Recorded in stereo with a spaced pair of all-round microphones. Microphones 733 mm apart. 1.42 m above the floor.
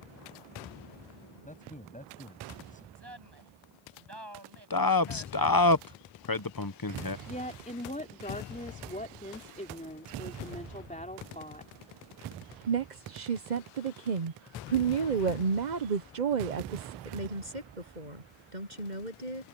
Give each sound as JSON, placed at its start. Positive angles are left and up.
{"t": 1.4, "sound": "a man speaking", "side_deg": 10}
{"t": 3.0, "sound": "a woman speaking", "side_deg": -30}
{"t": 4.7, "sound": "a man speaking", "side_deg": 30}
{"t": 7.3, "sound": "a woman speaking", "side_deg": 10}
{"t": 12.7, "sound": "a woman speaking", "side_deg": -75}
{"t": 17.1, "sound": "a woman speaking", "side_deg": -80}